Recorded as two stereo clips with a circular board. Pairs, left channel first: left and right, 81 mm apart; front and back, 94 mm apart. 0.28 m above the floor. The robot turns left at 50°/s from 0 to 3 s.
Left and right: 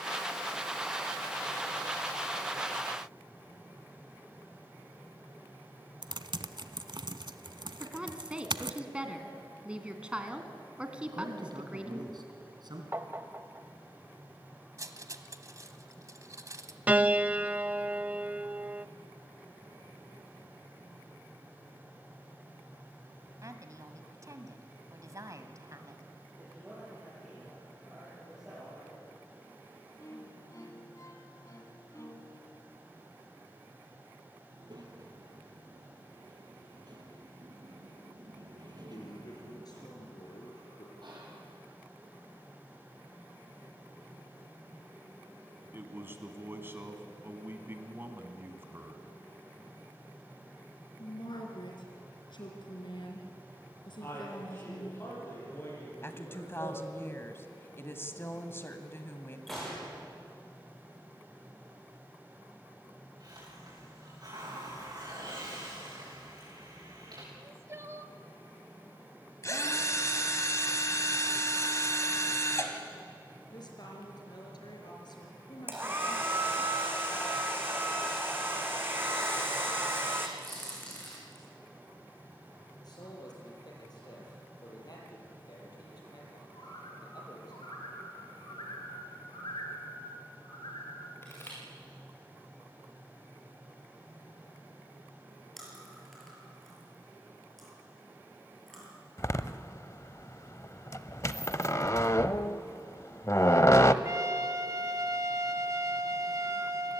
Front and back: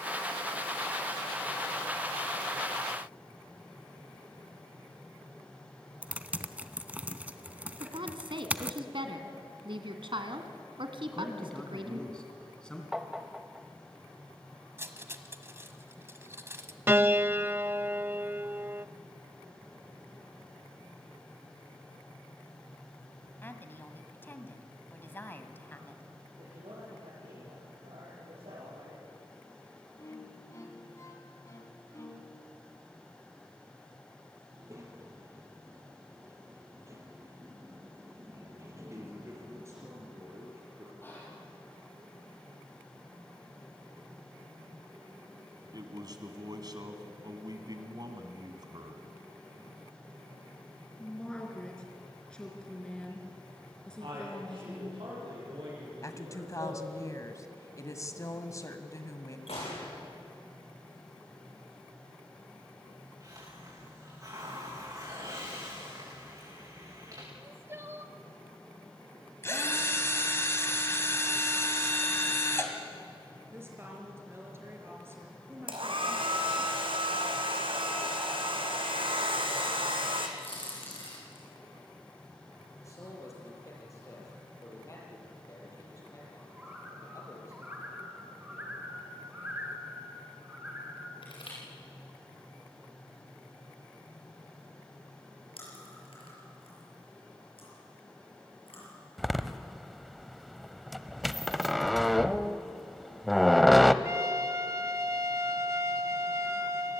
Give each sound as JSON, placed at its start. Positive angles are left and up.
{"t": 6.0, "sound": "typing on a keyboard", "azimuth_deg": -105, "distance_m": 0.7}
{"t": 7.8, "sound": "a woman speaking", "azimuth_deg": -165, "distance_m": 2.0}
{"t": 11.1, "sound": "a man speaking", "azimuth_deg": -80, "distance_m": 3.0}
{"t": 12.9, "sound": "tapping", "azimuth_deg": -105, "distance_m": 0.9}
{"t": 14.8, "sound": "cutlery clinking", "azimuth_deg": -125, "distance_m": 1.1}
{"t": 16.9, "sound": "a piano", "azimuth_deg": -140, "distance_m": 0.5}
{"t": 23.4, "sound": "a woman speaking", "azimuth_deg": -60, "distance_m": 1.7}
{"t": 26.4, "sound": "a man speaking", "azimuth_deg": -175, "distance_m": 7.5}
{"t": 30.0, "sound": "a violin", "azimuth_deg": 50, "distance_m": 3.0}
{"t": 34.5, "sound": "a child speaking", "azimuth_deg": -125, "distance_m": 4.0}
{"t": 38.9, "sound": "a man speaking", "azimuth_deg": 120, "distance_m": 4.5}
{"t": 41.0, "sound": "whispering", "azimuth_deg": -60, "distance_m": 6.5}
{"t": 45.7, "sound": "a man speaking", "azimuth_deg": -145, "distance_m": 2.5}
{"t": 51.0, "sound": "a woman speaking", "azimuth_deg": 80, "distance_m": 3.5}
{"t": 54.0, "sound": "a woman speaking", "azimuth_deg": 150, "distance_m": 9.5}
{"t": 56.0, "sound": "a woman speaking", "azimuth_deg": 40, "distance_m": 1.7}
{"t": 59.5, "sound": "a gunshot", "azimuth_deg": 0, "distance_m": 8.0}
{"t": 63.2, "sound": "a hiss", "azimuth_deg": -130, "distance_m": 9.5}
{"t": 67.3, "sound": "crying", "azimuth_deg": -130, "distance_m": 1.1}
{"t": 69.4, "sound": "a drill", "azimuth_deg": 55, "distance_m": 2.0}
{"t": 73.5, "sound": "a woman speaking", "azimuth_deg": 115, "distance_m": 4.0}
{"t": 75.7, "sound": "a hair dryer", "azimuth_deg": -155, "distance_m": 2.5}
{"t": 80.4, "sound": "a crack", "azimuth_deg": 25, "distance_m": 6.5}
{"t": 82.8, "sound": "a man speaking", "azimuth_deg": 55, "distance_m": 6.5}
{"t": 86.5, "sound": "a bird", "azimuth_deg": 105, "distance_m": 1.9}
{"t": 91.2, "sound": "crushing", "azimuth_deg": 30, "distance_m": 7.0}
{"t": 95.6, "sound": "chewing", "azimuth_deg": 5, "distance_m": 7.0}
{"t": 99.2, "sound": "a door slam", "azimuth_deg": 90, "distance_m": 0.7}
{"t": 104.0, "sound": "a trumpet", "azimuth_deg": -130, "distance_m": 1.0}